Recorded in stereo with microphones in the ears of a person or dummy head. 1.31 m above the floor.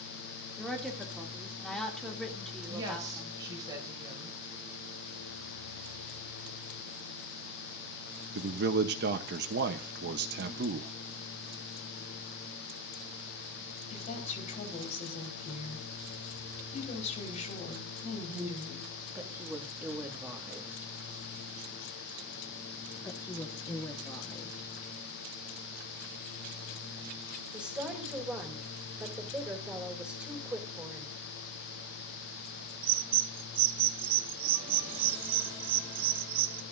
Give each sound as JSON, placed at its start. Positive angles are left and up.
{"t": 0.6, "sound": "a woman speaking", "side_deg": 5, "distance_m": 2.5}
{"t": 2.7, "sound": "a woman speaking", "side_deg": -20, "distance_m": 6.0}
{"t": 8.3, "sound": "a man speaking", "side_deg": -55, "distance_m": 0.9}
{"t": 13.9, "sound": "a woman speaking", "side_deg": 40, "distance_m": 4.5}
{"t": 19.1, "sound": "a woman speaking", "side_deg": -10, "distance_m": 2.0}
{"t": 23.0, "sound": "a woman speaking", "side_deg": 15, "distance_m": 1.3}
{"t": 27.5, "sound": "a woman speaking", "side_deg": -10, "distance_m": 3.5}
{"t": 32.8, "sound": "a bird", "side_deg": -30, "distance_m": 0.7}